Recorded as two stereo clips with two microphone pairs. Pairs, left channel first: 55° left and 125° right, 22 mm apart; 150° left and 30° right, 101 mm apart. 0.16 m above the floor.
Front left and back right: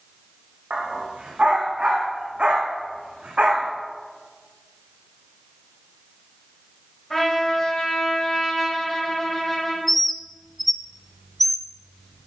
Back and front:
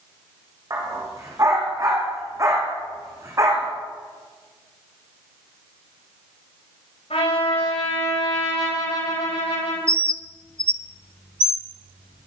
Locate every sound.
0.7 s a dog barking: 90° right, 3.5 m
7.1 s a trumpet: 135° left, 8.5 m
9.9 s a bird: 145° left, 0.6 m